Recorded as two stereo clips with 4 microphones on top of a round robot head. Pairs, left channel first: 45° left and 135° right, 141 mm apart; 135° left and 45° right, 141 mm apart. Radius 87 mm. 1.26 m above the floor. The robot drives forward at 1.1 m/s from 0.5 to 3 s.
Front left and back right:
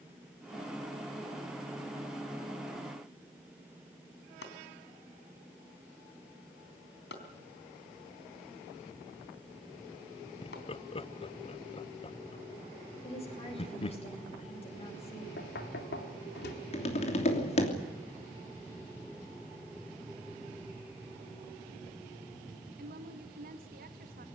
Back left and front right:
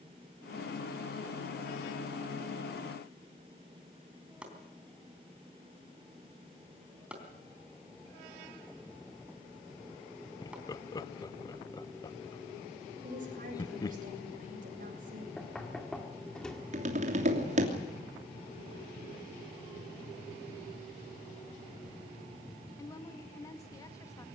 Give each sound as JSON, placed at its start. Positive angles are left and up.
{"t": 4.4, "sound": "chopping", "azimuth_deg": 40, "distance_m": 3.5}
{"t": 10.4, "sound": "laughter", "azimuth_deg": 80, "distance_m": 0.8}
{"t": 13.0, "sound": "a woman speaking", "azimuth_deg": -5, "distance_m": 7.5}
{"t": 15.4, "sound": "knocking", "azimuth_deg": 50, "distance_m": 1.9}
{"t": 16.7, "sound": "tapping", "azimuth_deg": 0, "distance_m": 3.0}
{"t": 22.8, "sound": "a woman speaking", "azimuth_deg": -155, "distance_m": 2.0}